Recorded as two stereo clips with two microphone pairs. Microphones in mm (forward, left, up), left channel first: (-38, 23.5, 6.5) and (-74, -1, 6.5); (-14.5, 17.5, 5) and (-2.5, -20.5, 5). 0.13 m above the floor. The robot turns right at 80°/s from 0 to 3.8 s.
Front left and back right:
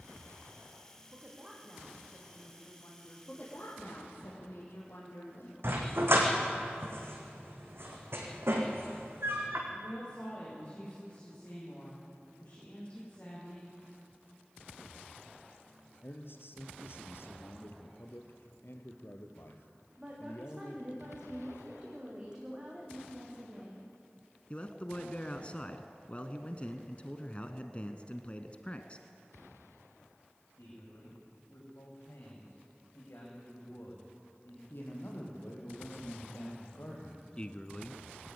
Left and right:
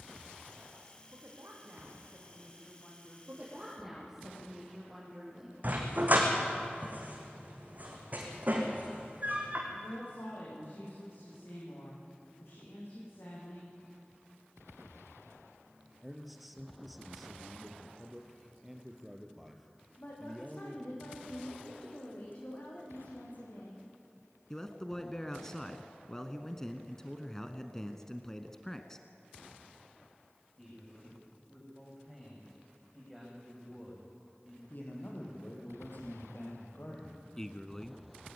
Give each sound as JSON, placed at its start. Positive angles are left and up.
{"t": 1.1, "sound": "a woman speaking", "azimuth_deg": -95, "distance_m": 7.0}
{"t": 3.3, "sound": "a woman speaking", "azimuth_deg": -30, "distance_m": 5.5}
{"t": 5.6, "sound": "a dog barking", "azimuth_deg": -115, "distance_m": 4.0}
{"t": 9.7, "sound": "a woman speaking", "azimuth_deg": 105, "distance_m": 9.0}
{"t": 16.0, "sound": "a man speaking", "azimuth_deg": 20, "distance_m": 2.5}
{"t": 20.0, "sound": "a woman speaking", "azimuth_deg": 145, "distance_m": 8.5}
{"t": 24.5, "sound": "a man speaking", "azimuth_deg": 50, "distance_m": 1.2}
{"t": 30.6, "sound": "a man speaking", "azimuth_deg": 30, "distance_m": 8.5}
{"t": 34.7, "sound": "a man speaking", "azimuth_deg": 70, "distance_m": 5.5}
{"t": 37.4, "sound": "a man speaking", "azimuth_deg": 55, "distance_m": 1.1}